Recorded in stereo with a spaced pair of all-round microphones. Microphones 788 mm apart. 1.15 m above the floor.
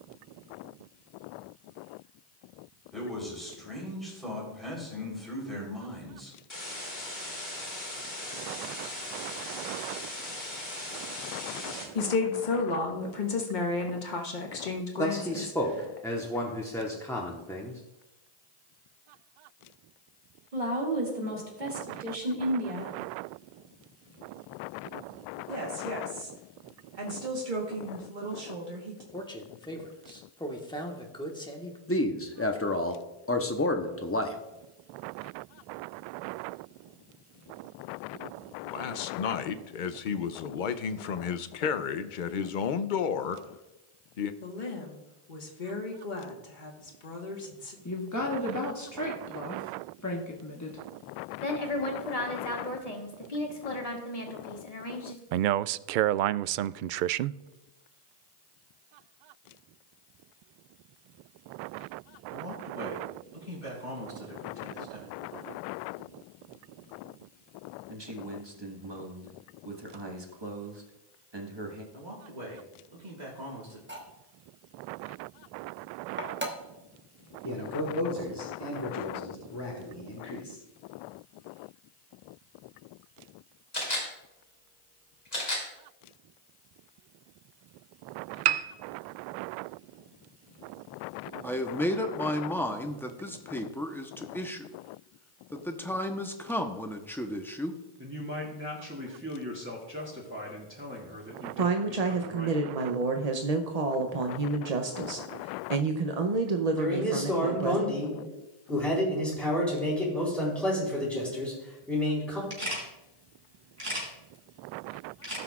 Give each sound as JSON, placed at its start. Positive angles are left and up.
{"t": 2.9, "sound": "a man speaking", "side_deg": 0, "distance_m": 3.5}
{"t": 6.5, "sound": "a hiss", "side_deg": 80, "distance_m": 2.5}
{"t": 11.9, "sound": "a woman speaking", "side_deg": 70, "distance_m": 1.4}
{"t": 15.0, "sound": "a man speaking", "side_deg": 5, "distance_m": 0.9}
{"t": 20.5, "sound": "a woman speaking", "side_deg": -70, "distance_m": 2.5}
{"t": 25.5, "sound": "a woman speaking", "side_deg": -80, "distance_m": 1.5}
{"t": 29.1, "sound": "a man speaking", "side_deg": 5, "distance_m": 1.2}
{"t": 31.9, "sound": "a man speaking", "side_deg": 20, "distance_m": 0.7}
{"t": 38.7, "sound": "a man speaking", "side_deg": 75, "distance_m": 0.7}
{"t": 44.4, "sound": "a woman speaking", "side_deg": 75, "distance_m": 1.6}
{"t": 47.9, "sound": "a woman speaking", "side_deg": 25, "distance_m": 1.1}
{"t": 51.4, "sound": "a woman speaking", "side_deg": 50, "distance_m": 1.6}
{"t": 55.3, "sound": "a man speaking", "side_deg": -85, "distance_m": 0.5}
{"t": 62.3, "sound": "a man speaking", "side_deg": -75, "distance_m": 3.5}
{"t": 67.9, "sound": "a man speaking", "side_deg": -35, "distance_m": 1.5}
{"t": 71.9, "sound": "a man speaking", "side_deg": -65, "distance_m": 1.6}
{"t": 73.9, "sound": "cutlery clinking", "side_deg": -15, "distance_m": 1.1}
{"t": 77.4, "sound": "a man speaking", "side_deg": 30, "distance_m": 1.6}
{"t": 83.7, "sound": "a camera shutter", "side_deg": 55, "distance_m": 3.5}
{"t": 88.5, "sound": "a piano", "side_deg": -90, "distance_m": 0.7}
{"t": 91.4, "sound": "a man speaking", "side_deg": 5, "distance_m": 0.7}
{"t": 98.0, "sound": "a man speaking", "side_deg": -15, "distance_m": 1.3}
{"t": 101.6, "sound": "a woman speaking", "side_deg": -55, "distance_m": 0.8}
{"t": 106.8, "sound": "a man speaking", "side_deg": 0, "distance_m": 4.0}
{"t": 112.5, "sound": "a camera shutter", "side_deg": -55, "distance_m": 4.0}